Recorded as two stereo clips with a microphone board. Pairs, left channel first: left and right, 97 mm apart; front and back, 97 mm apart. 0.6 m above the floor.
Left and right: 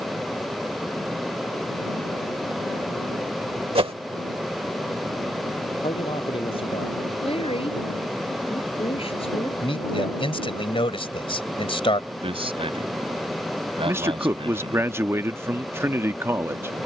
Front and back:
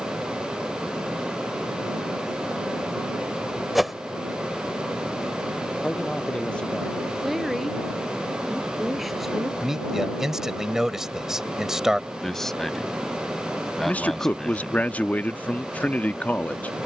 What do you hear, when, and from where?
3.8 s a whoosh: 90° right
5.8 s a man speaking: 80° left
7.2 s a woman speaking: 90° left
9.6 s a man speaking: 95° left
12.1 s a man speaking: 85° right
13.9 s a man speaking: 55° right